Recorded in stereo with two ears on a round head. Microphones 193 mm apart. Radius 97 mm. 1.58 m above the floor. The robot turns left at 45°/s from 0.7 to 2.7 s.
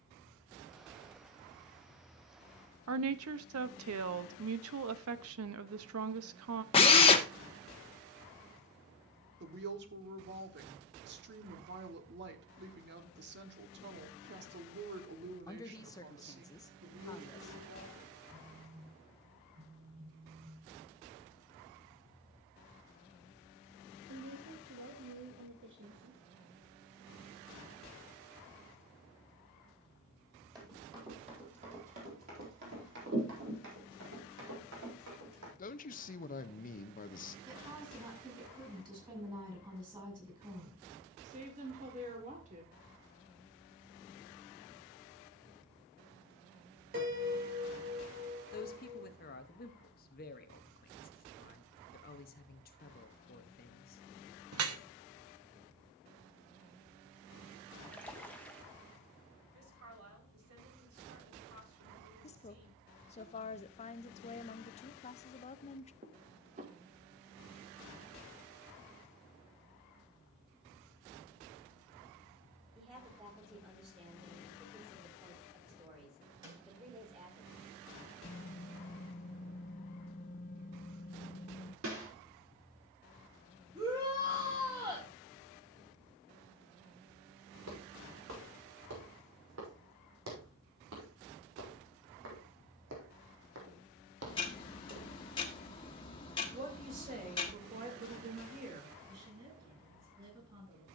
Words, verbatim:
Our natures dovetailed, mutual affection of the strongest con- The wheels were revolving, a stream of violet light leaping out of the central tunnel cast a lurid illumination. Under these circumstances, Congress. Don't you see what I mean by this? The cause do not think it prudent to spend the night upon the sides of the cone. Save them till they are wanted. Those people with her are the Wimples, very old acquaintances of mine. They're always having trouble, poor things. Miss Carlyle, descending in the skirt and costume given this the book, scene. So far as it finds its way among the two classes above mentioned. He had the faculty of understanding and quickly seeing the point of the stories. But three days after... What do you say to a quiet little dinner here? We should note, Candy, as live upon the little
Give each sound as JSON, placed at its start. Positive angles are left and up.
{"t": 2.9, "sound": "a woman speaking", "side_deg": -75, "distance_m": 0.7}
{"t": 6.7, "sound": "a drill", "side_deg": 25, "distance_m": 0.9}
{"t": 9.4, "sound": "a woman speaking", "side_deg": -55, "distance_m": 1.3}
{"t": 15.5, "sound": "a man speaking", "side_deg": 15, "distance_m": 0.6}
{"t": 16.8, "sound": "a woman speaking", "side_deg": -75, "distance_m": 2.5}
{"t": 18.3, "sound": "a phone buzzing", "side_deg": -55, "distance_m": 3.0}
{"t": 24.1, "sound": "a woman speaking", "side_deg": -60, "distance_m": 1.3}
{"t": 30.6, "sound": "running footsteps", "side_deg": -15, "distance_m": 4.0}
{"t": 35.6, "sound": "a man speaking", "side_deg": 40, "distance_m": 0.6}
{"t": 37.5, "sound": "a woman speaking", "side_deg": -20, "distance_m": 6.0}
{"t": 41.2, "sound": "a woman speaking", "side_deg": -35, "distance_m": 1.6}
{"t": 46.9, "sound": "a piano", "side_deg": -45, "distance_m": 2.5}
{"t": 48.5, "sound": "a man speaking", "side_deg": 40, "distance_m": 0.8}
{"t": 54.5, "sound": "dripping", "side_deg": -75, "distance_m": 1.0}
{"t": 57.8, "sound": "a splash", "side_deg": 5, "distance_m": 0.8}
{"t": 59.5, "sound": "a woman speaking", "side_deg": -75, "distance_m": 4.5}
{"t": 62.2, "sound": "a woman speaking", "side_deg": 30, "distance_m": 0.5}
{"t": 66.0, "sound": "dishes clattering", "side_deg": -35, "distance_m": 1.0}
{"t": 72.8, "sound": "a woman speaking", "side_deg": -25, "distance_m": 4.5}
{"t": 76.4, "sound": "a snare drum", "side_deg": -20, "distance_m": 4.0}
{"t": 78.2, "sound": "typing on a keyboard", "side_deg": 40, "distance_m": 0.6}
{"t": 81.8, "sound": "a snare drum", "side_deg": -70, "distance_m": 3.0}
{"t": 83.8, "sound": "a shout", "side_deg": -20, "distance_m": 2.5}
{"t": 87.7, "sound": "footsteps", "side_deg": -75, "distance_m": 6.5}
{"t": 94.3, "sound": "ticking", "side_deg": 25, "distance_m": 1.3}
{"t": 96.5, "sound": "a woman speaking", "side_deg": -40, "distance_m": 3.0}
{"t": 99.1, "sound": "a woman speaking", "side_deg": -25, "distance_m": 7.5}